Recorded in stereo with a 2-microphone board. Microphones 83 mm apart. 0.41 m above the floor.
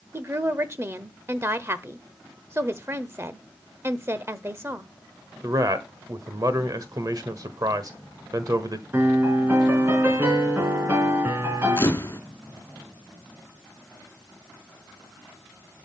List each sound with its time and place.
0.1 s a woman speaking: 30° right (ahead or behind), 1.1 m
5.4 s a man speaking: 45° right (ahead or behind), 1.4 m
8.9 s a piano: 25° right (ahead or behind), 3.5 m
11.8 s a camera shutter: 30° left (ahead or behind), 2.5 m